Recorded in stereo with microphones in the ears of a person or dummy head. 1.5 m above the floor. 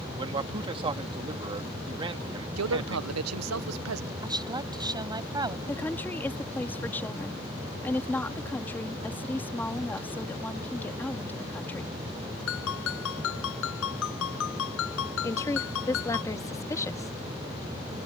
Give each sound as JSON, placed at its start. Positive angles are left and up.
{"t": 0.2, "sound": "a man speaking", "side_deg": -30}
{"t": 2.6, "sound": "a man speaking", "side_deg": -90}
{"t": 4.2, "sound": "a woman speaking", "side_deg": -25}
{"t": 5.7, "sound": "a woman speaking", "side_deg": 10}
{"t": 12.5, "sound": "a ringtone", "side_deg": 70}
{"t": 15.2, "sound": "a woman speaking", "side_deg": 15}